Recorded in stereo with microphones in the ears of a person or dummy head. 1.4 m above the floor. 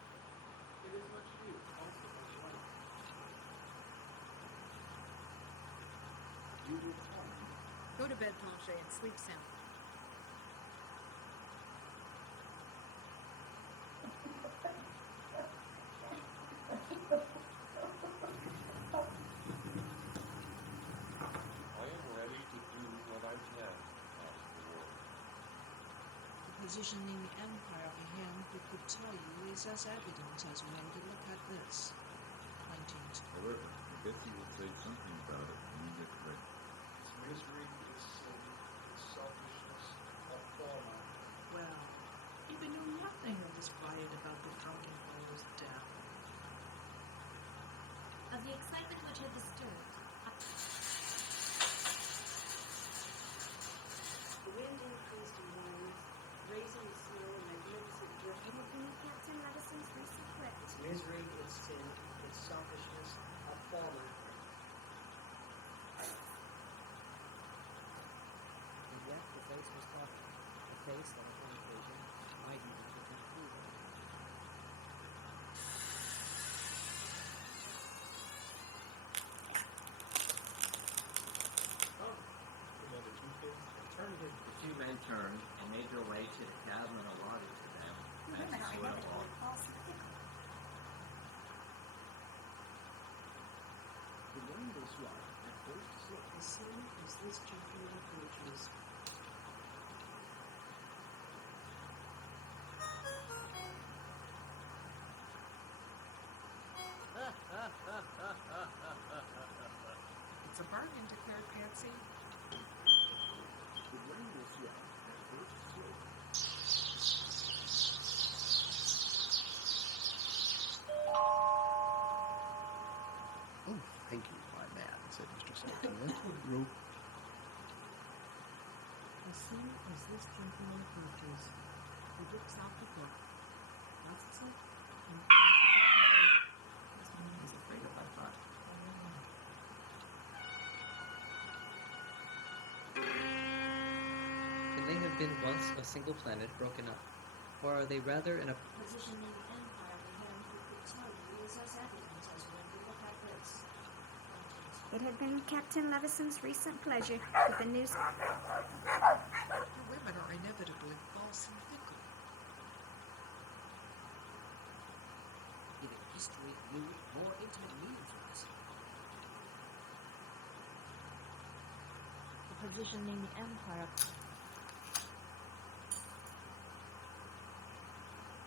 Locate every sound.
0.8 s a woman speaking: 50° left (ahead or behind), 5 m
6.6 s a man speaking: 75° right (ahead or behind), 2.5 m
8.0 s a woman speaking: 60° left (ahead or behind), 0.5 m
14.0 s laughter: 30° right (ahead or behind), 3 m
18.3 s boiling: 65° right (ahead or behind), 3 m
21.7 s a man speaking: 20° right (ahead or behind), 3 m
26.5 s a woman speaking: 55° left (ahead or behind), 1.0 m
33.3 s a man speaking: 45° right (ahead or behind), 1.4 m
37.0 s a man speaking: 60° left (ahead or behind), 5 m
41.5 s a woman speaking: 85° right, 1.9 m
48.3 s a woman speaking: 80° right, 2.5 m
50.4 s a rattle: 80° left, 3 m
54.5 s a woman speaking: 65° left (ahead or behind), 4 m
58.4 s a woman speaking: 45° right (ahead or behind), 1.8 m
60.6 s a man speaking: 50° left (ahead or behind), 5 m
65.6 s cutlery clinking: 50° right (ahead or behind), 3 m
68.9 s a man speaking: 50° right (ahead or behind), 0.8 m
75.5 s a squeak: 60° left (ahead or behind), 6 m
79.1 s a crack: 30° right (ahead or behind), 0.7 m
82.0 s a man speaking: 50° left (ahead or behind), 2.5 m
84.5 s a man speaking: 80° right, 1.6 m
88.3 s a woman speaking: 55° left (ahead or behind), 3 m
94.3 s a man speaking: 25° left (ahead or behind), 2 m
96.3 s a woman speaking: 45° left (ahead or behind), 5 m
99.1 s a finger snap: 70° right (ahead or behind), 2.5 m
102.8 s a ringtone: 55° left (ahead or behind), 4.5 m
107.1 s laughter: centre (ahead or behind), 1.5 m
110.4 s a woman speaking: 80° left, 1.0 m
112.5 s a fire alarm: 25° left (ahead or behind), 3 m
113.9 s a man speaking: 45° right (ahead or behind), 2 m
116.3 s a bird: 85° right, 3 m
120.9 s a chime: 35° right (ahead or behind), 0.8 m
123.7 s a man speaking: 45° left (ahead or behind), 0.6 m
125.7 s a cough: 70° left (ahead or behind), 1.2 m
129.2 s a woman speaking: 70° right (ahead or behind), 0.8 m
135.3 s a fire alarm: 25° right (ahead or behind), 1.1 m
136.9 s a woman speaking: 65° left (ahead or behind), 2.5 m
140.3 s a trumpet: 85° left, 5 m
142.9 s a violin: 55° left (ahead or behind), 0.7 m
144.8 s a man speaking: 50° right (ahead or behind), 0.9 m
148.7 s a woman speaking: 80° left, 4.5 m
154.9 s a woman speaking: 50° right (ahead or behind), 0.7 m
157.0 s a dog barking: 15° left (ahead or behind), 0.9 m
159.8 s a woman speaking: 65° left (ahead or behind), 0.9 m
165.8 s a man speaking: 80° right, 0.7 m
172.5 s a woman speaking: 10° right (ahead or behind), 1.3 m
174.0 s tape being pulled: 75° left (ahead or behind), 2.5 m
175.9 s keys jangling: 80° right, 3 m